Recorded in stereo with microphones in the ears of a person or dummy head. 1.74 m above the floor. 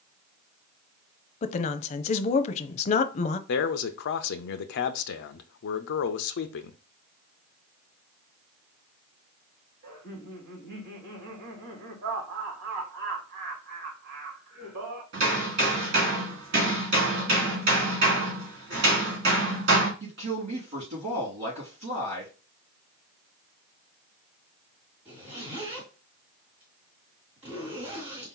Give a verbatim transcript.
What the nonsense is Warburton's, not my... There was a crossing near the cab stand where a girl was sweeping. You'd kill me first of all, like a fly.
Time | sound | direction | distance
1.4 | a woman speaking | 35° left (ahead or behind) | 0.5 m
3.5 | a man speaking | 65° left (ahead or behind) | 0.6 m
9.8 | laughter | 55° right (ahead or behind) | 2.5 m
15.1 | hammering | 60° right (ahead or behind) | 2.5 m
20.0 | a man speaking | 55° right (ahead or behind) | 3 m
25.1 | a zipper | 30° right (ahead or behind) | 2.5 m